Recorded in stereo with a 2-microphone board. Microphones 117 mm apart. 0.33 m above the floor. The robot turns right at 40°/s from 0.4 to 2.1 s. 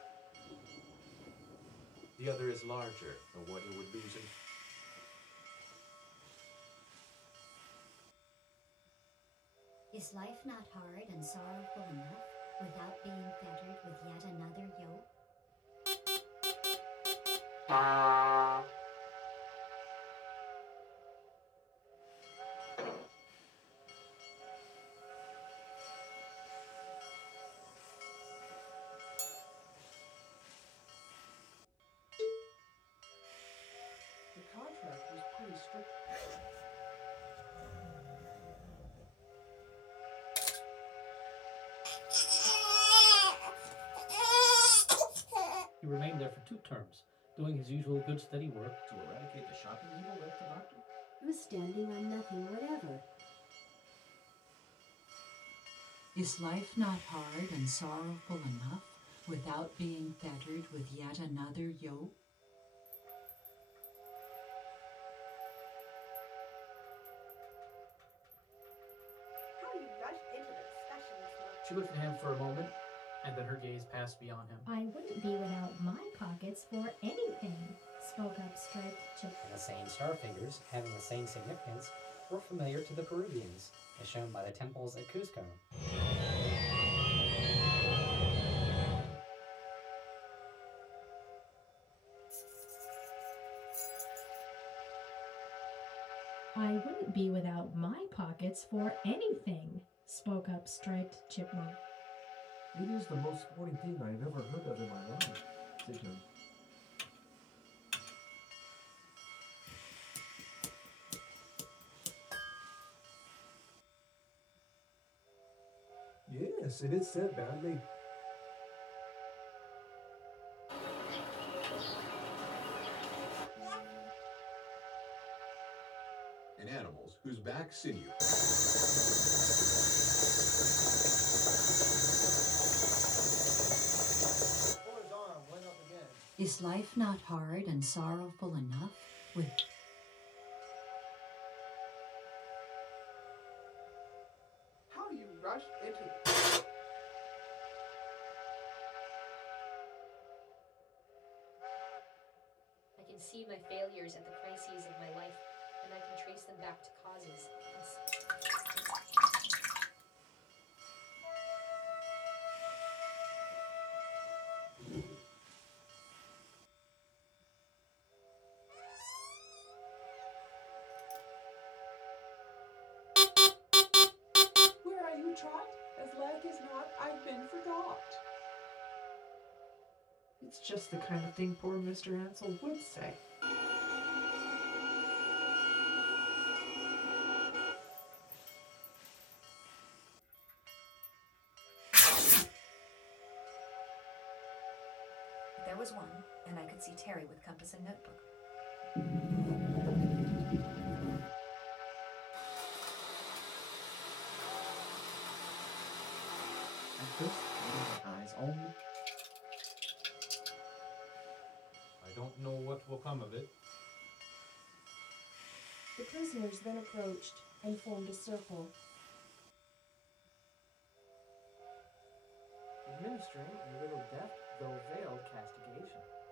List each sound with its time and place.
2.2 s a man speaking: 20° left (ahead or behind), 0.9 m
9.9 s a woman speaking: 30° left (ahead or behind), 1.4 m
15.9 s an alarm: 25° right (ahead or behind), 0.6 m
17.7 s a trumpet: 30° right (ahead or behind), 1.6 m
22.8 s an explosion: 30° left (ahead or behind), 0.6 m
29.2 s a chime: 20° left (ahead or behind), 0.6 m
32.2 s a cowbell: 50° left (ahead or behind), 1.1 m
34.4 s a woman speaking: 15° left (ahead or behind), 1.8 m
36.0 s a zipper: 10° left (ahead or behind), 1.7 m
40.4 s a camera shutter: 35° left (ahead or behind), 0.6 m
41.9 s a baby crying: 40° left (ahead or behind), 0.8 m
45.8 s a man speaking: 5° right (ahead or behind), 1.4 m
48.9 s a man speaking: 40° right (ahead or behind), 1.8 m
51.2 s a woman speaking: 15° left (ahead or behind), 1.4 m
56.1 s a woman speaking: 35° right (ahead or behind), 1.8 m
62.9 s a rattle: 30° right (ahead or behind), 1.6 m
69.6 s a woman speaking: 20° right (ahead or behind), 1.4 m
71.6 s a man speaking: 30° left (ahead or behind), 1.3 m
74.7 s a woman speaking: 15° right (ahead or behind), 1.6 m
79.4 s a man speaking: 25° right (ahead or behind), 1.2 m
85.7 s a phone ringing: 70° left (ahead or behind), 1.3 m
92.3 s keys jangling: 25° left (ahead or behind), 0.7 m
96.5 s a woman speaking: 55° left (ahead or behind), 1.7 m
102.7 s a man speaking: 55° left (ahead or behind), 1.6 m
105.2 s typing on a keyboard: centre (ahead or behind), 1.4 m
109.7 s scissors: 80° left, 0.6 m
112.3 s a chime: 30° right (ahead or behind), 0.8 m
116.3 s a man speaking: 25° left (ahead or behind), 1.3 m
120.7 s a bird: 55° left (ahead or behind), 1.1 m
123.6 s a child speaking: 20° left (ahead or behind), 0.5 m
126.6 s a man speaking: 30° left (ahead or behind), 1.4 m
128.2 s boiling: 30° left (ahead or behind), 0.8 m
134.8 s a man speaking: centre (ahead or behind), 1.1 m
136.4 s a woman speaking: 35° right (ahead or behind), 0.9 m
139.6 s dripping: 5° right (ahead or behind), 0.5 m
144.9 s a woman speaking: 40° left (ahead or behind), 1.4 m
146.2 s a gunshot: 35° left (ahead or behind), 1.3 m
153.0 s a woman speaking: 45° left (ahead or behind), 1.4 m
158.1 s dripping: 15° left (ahead or behind), 0.7 m
161.2 s a flute: 80° left, 0.5 m
164.8 s a whoosh: 70° left (ahead or behind), 1.3 m
168.7 s a squeak: 30° left (ahead or behind), 1.1 m
173.2 s an alarm: 5° right (ahead or behind), 0.6 m
174.8 s a woman speaking: 25° left (ahead or behind), 0.9 m
180.4 s a woman speaking: 5° left (ahead or behind), 1.6 m
183.4 s a violin: 55° right (ahead or behind), 0.5 m
187.8 s a rattle: 10° left (ahead or behind), 1.1 m
191.9 s tearing paper: 10° right (ahead or behind), 0.5 m
195.6 s a woman speaking: 20° left (ahead or behind), 1.6 m
198.9 s a sliding door: 45° left (ahead or behind), 0.9 m
202.3 s sawing: 30° left (ahead or behind), 1.0 m
207.0 s a man speaking: 30° left (ahead or behind), 1.1 m
208.8 s a crack: 45° left (ahead or behind), 1.5 m
212.0 s a man speaking: 25° left (ahead or behind), 1.9 m
216.0 s a woman speaking: 15° left (ahead or behind), 1.1 m
222.9 s a man speaking: 20° right (ahead or behind), 0.9 m